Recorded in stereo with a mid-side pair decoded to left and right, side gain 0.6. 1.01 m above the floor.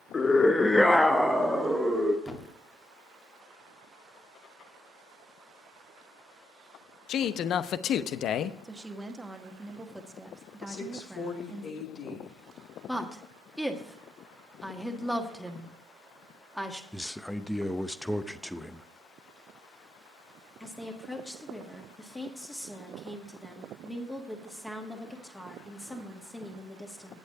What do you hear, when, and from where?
0.1 s a scream: 30° left, 0.7 m; by 2.1 s straight ahead, 2 m
2.2 s a thud: 20° left, 1.1 m
7.1 s a man speaking: 55° left, 0.6 m
8.6 s a woman speaking: 15° right, 1.3 m
10.7 s a woman speaking: 60° left, 2.5 m
12.9 s a woman speaking: straight ahead, 1.4 m
16.9 s a man speaking: 5° left, 0.7 m
20.6 s a woman speaking: 10° left, 2 m